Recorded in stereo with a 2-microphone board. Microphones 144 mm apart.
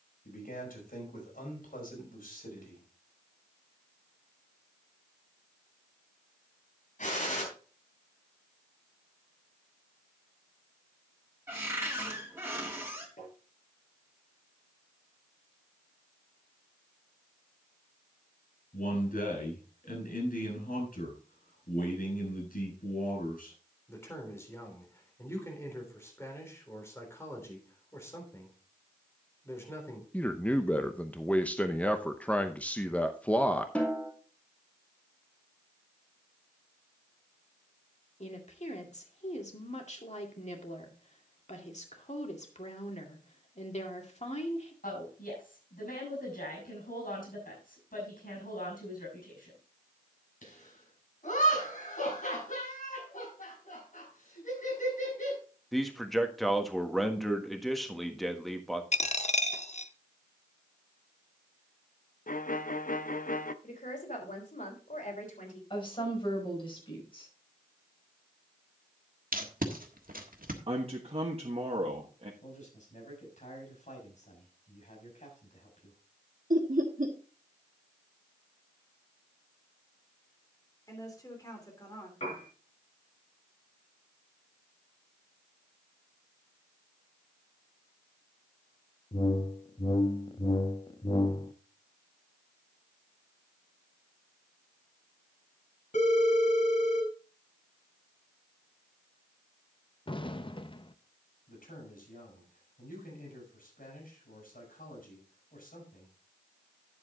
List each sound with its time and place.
0.2 s a man speaking: 80° left, 5 m
7.0 s a gunshot: 60° left (ahead or behind), 4 m
11.5 s a cupboard door: 15° right (ahead or behind), 2.5 m
13.2 s tapping: 65° left (ahead or behind), 6.5 m
18.7 s a man speaking: 75° left (ahead or behind), 6 m
23.9 s a man speaking: 20° left (ahead or behind), 3.5 m
30.1 s a man speaking: 10° left (ahead or behind), 0.7 m
33.8 s a snare drum: 10° left (ahead or behind), 2.5 m
38.2 s a woman speaking: 50° left (ahead or behind), 2 m
44.8 s a woman speaking: 75° left (ahead or behind), 6 m
50.4 s laughter: 65° left (ahead or behind), 6.5 m
55.7 s a man speaking: centre (ahead or behind), 1.4 m
58.9 s a dropped coin: 50° left (ahead or behind), 0.6 m
62.3 s a violin: 70° left (ahead or behind), 0.6 m
63.6 s a woman speaking: 65° left (ahead or behind), 3.5 m
65.7 s a woman speaking: 35° left (ahead or behind), 5.5 m
69.3 s tape being pulled: 80° right, 1.5 m
70.7 s a man speaking: 45° right (ahead or behind), 1.3 m
72.4 s a man speaking: 60° left (ahead or behind), 5 m
76.5 s laughter: 65° right (ahead or behind), 1.3 m
80.9 s a woman speaking: 25° left (ahead or behind), 3 m
82.2 s a piano: 45° left (ahead or behind), 5.5 m
89.1 s a whoosh: 35° left (ahead or behind), 0.5 m
95.9 s a phone ringing: 60° left (ahead or behind), 3.5 m
100.1 s an explosion: 35° left (ahead or behind), 0.5 m
101.5 s a man speaking: 80° left, 6.5 m